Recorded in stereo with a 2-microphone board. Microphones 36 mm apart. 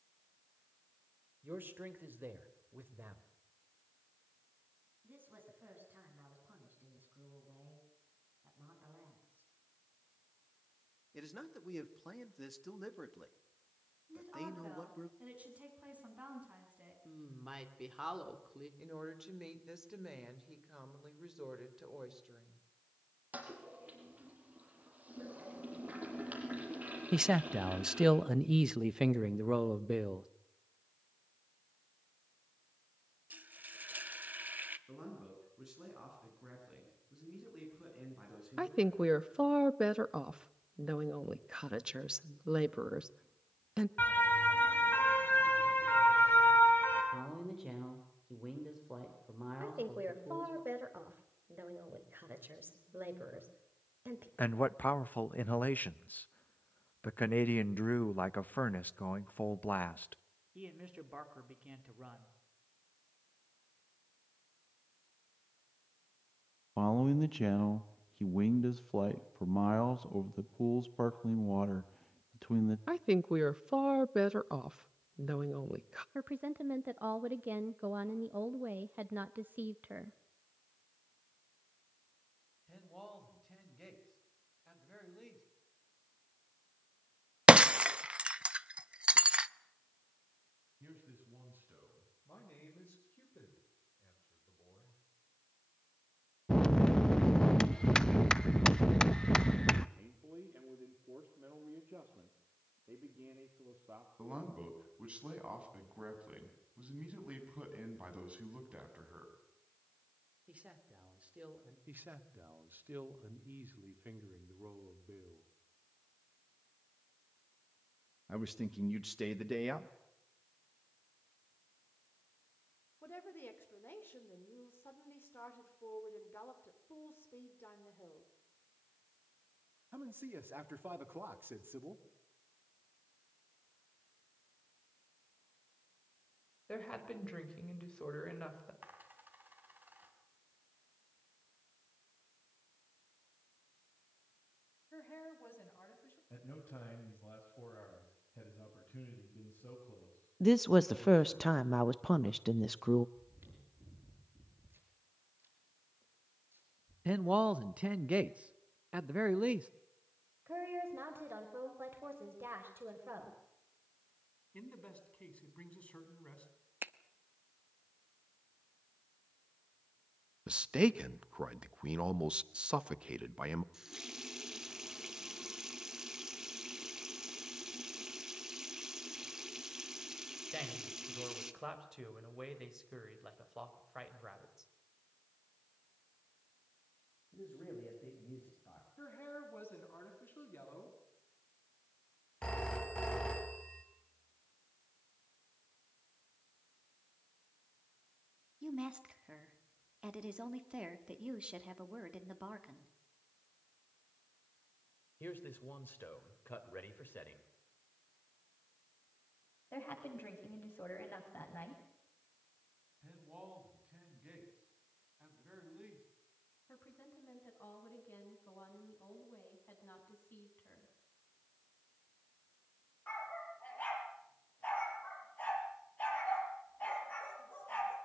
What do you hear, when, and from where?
1.4 s a man speaking: 70° right (ahead or behind), 3 m
5.0 s a woman speaking: 65° right (ahead or behind), 8 m
11.1 s a man speaking: 5° left (ahead or behind), 2 m
14.1 s a woman speaking: 40° right (ahead or behind), 8.5 m
17.1 s a woman speaking: 15° right (ahead or behind), 2.5 m
18.8 s a woman speaking: 15° right (ahead or behind), 3 m
23.3 s a toilet flushing: 45° right (ahead or behind), 6 m
27.1 s a man speaking: 20° right (ahead or behind), 0.7 m
33.3 s frying: 55° right (ahead or behind), 1.0 m
34.9 s a man speaking: 15° right (ahead or behind), 9.5 m
38.6 s a woman speaking: 20° right (ahead or behind), 1.0 m
44.0 s a siren: 60° left (ahead or behind), 6.5 m; by 47.0 s 80° left, 7.5 m
47.1 s a man speaking: 10° right (ahead or behind), 3.5 m
49.6 s a woman speaking: 75° right (ahead or behind), 4 m
54.4 s a man speaking: 55° left (ahead or behind), 0.7 m
60.5 s a man speaking: 30° right (ahead or behind), 2.5 m
66.8 s a man speaking: 5° left (ahead or behind), 0.7 m
72.9 s a woman speaking: 15° right (ahead or behind), 0.6 m
76.2 s a woman speaking: 60° right (ahead or behind), 0.7 m
82.7 s a man speaking: 10° left (ahead or behind), 5.5 m
87.5 s breaking glass: 30° right (ahead or behind), 0.5 m
90.8 s a man speaking: 70° right (ahead or behind), 6 m
92.2 s a man speaking: 80° left, 5 m
96.5 s a bell: 20° left (ahead or behind), 0.6 m
100.0 s a man speaking: 65° right (ahead or behind), 2.5 m
104.2 s a man speaking: 35° right (ahead or behind), 6 m
110.5 s a man speaking: 35° right (ahead or behind), 3.5 m
111.9 s a man speaking: 60° right (ahead or behind), 2 m
118.3 s a man speaking: 5° right (ahead or behind), 1.1 m
123.0 s a woman speaking: 75° left (ahead or behind), 4 m
129.9 s a man speaking: 75° right (ahead or behind), 2.5 m
136.7 s a woman speaking: 25° left (ahead or behind), 5 m
138.8 s a dropped coin: 60° right (ahead or behind), 4 m
144.9 s a woman speaking: 80° left, 6.5 m
146.3 s a man speaking: 85° left, 6 m
150.4 s a woman speaking: 5° left (ahead or behind), 0.5 m
153.2 s chewing: 85° right, 7.5 m
157.1 s a man speaking: 35° right (ahead or behind), 0.6 m
160.5 s a woman speaking: 85° right, 4 m
164.5 s a man speaking: 40° left (ahead or behind), 4 m
166.8 s a finger snap: 65° right (ahead or behind), 0.8 m
170.5 s a man speaking: 25° right (ahead or behind), 0.9 m
173.7 s a running tap: 15° right (ahead or behind), 1.9 m
180.5 s a man speaking: 15° right (ahead or behind), 4 m
187.3 s a man speaking: 45° left (ahead or behind), 5.5 m
189.0 s a woman speaking: 85° left, 9.5 m
192.4 s a phone ringing: 25° left (ahead or behind), 4.5 m
198.6 s a woman speaking: 30° right (ahead or behind), 2.5 m
205.2 s a man speaking: 65° left (ahead or behind), 3 m
209.7 s a woman speaking: 85° left, 7.5 m
213.0 s a man speaking: 30° right (ahead or behind), 8 m
216.7 s a woman speaking: 80° left, 8 m
223.1 s a dog barking: 45° left (ahead or behind), 7.5 m